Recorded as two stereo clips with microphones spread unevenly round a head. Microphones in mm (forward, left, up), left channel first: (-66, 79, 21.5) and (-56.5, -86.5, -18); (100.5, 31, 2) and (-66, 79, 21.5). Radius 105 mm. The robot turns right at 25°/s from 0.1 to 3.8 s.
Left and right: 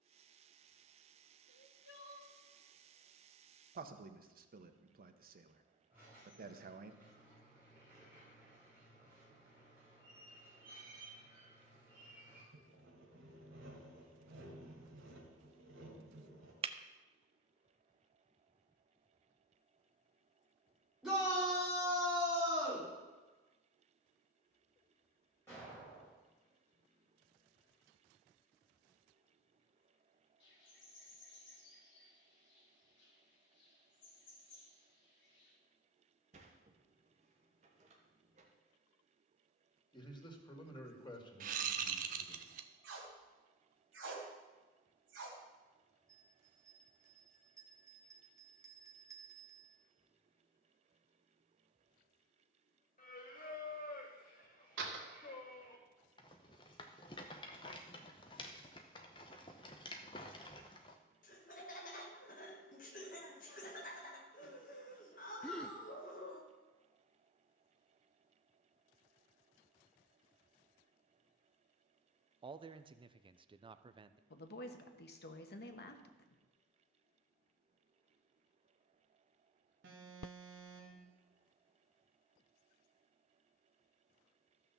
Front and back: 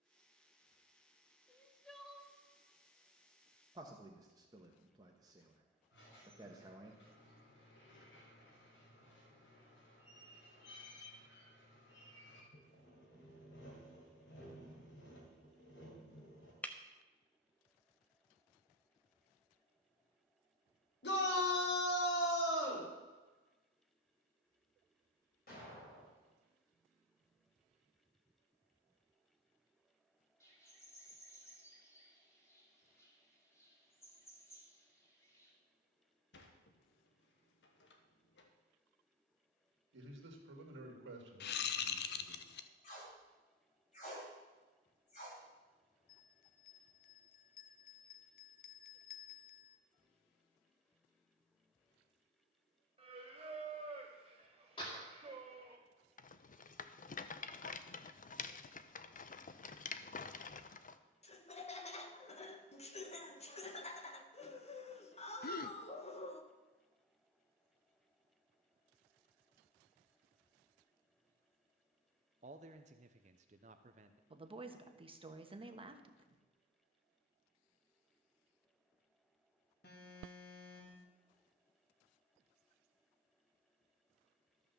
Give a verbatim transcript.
"Possibly, Mister Spilett," replied the sailor, "but that is how I Goal! It is this preliminary question that introduces the witness. All their insignificance did not prevent them. Well, the boys got these stories and they laughed at them.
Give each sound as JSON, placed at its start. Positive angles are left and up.
{"t": 1.5, "sound": "crying", "azimuth_deg": 60, "distance_m": 1.4}
{"t": 3.8, "sound": "a man speaking", "azimuth_deg": -125, "distance_m": 1.2}
{"t": 5.9, "sound": "a squeak", "azimuth_deg": -5, "distance_m": 3.5}
{"t": 12.5, "sound": "sawing", "azimuth_deg": -55, "distance_m": 2.5}
{"t": 16.6, "sound": "breaking glass", "azimuth_deg": -100, "distance_m": 0.5}
{"t": 21.0, "sound": "a shout", "azimuth_deg": 0, "distance_m": 4.0}
{"t": 25.5, "sound": "an explosion", "azimuth_deg": 15, "distance_m": 6.5}
{"t": 30.4, "sound": "a bird", "azimuth_deg": 60, "distance_m": 3.0}
{"t": 36.3, "sound": "a sliding door", "azimuth_deg": -35, "distance_m": 1.1}
{"t": 39.9, "sound": "a man speaking", "azimuth_deg": 155, "distance_m": 2.0}
{"t": 41.4, "sound": "a whoosh", "azimuth_deg": -45, "distance_m": 0.5}
{"t": 42.8, "sound": "tape being pulled", "azimuth_deg": -75, "distance_m": 2.5}
{"t": 46.1, "sound": "a bell", "azimuth_deg": -25, "distance_m": 0.5}
{"t": 53.0, "sound": "singing", "azimuth_deg": 115, "distance_m": 2.0}
{"t": 54.8, "sound": "a door slam", "azimuth_deg": -85, "distance_m": 1.9}
{"t": 56.2, "sound": "a rattle", "azimuth_deg": 30, "distance_m": 0.6}
{"t": 61.2, "sound": "laughter", "azimuth_deg": 40, "distance_m": 1.4}
{"t": 65.4, "sound": "a gasp", "azimuth_deg": 0, "distance_m": 0.6}
{"t": 72.4, "sound": "a man speaking", "azimuth_deg": -140, "distance_m": 0.7}
{"t": 74.3, "sound": "a woman speaking", "azimuth_deg": 105, "distance_m": 1.3}
{"t": 79.8, "sound": "an alarm", "azimuth_deg": -60, "distance_m": 2.5}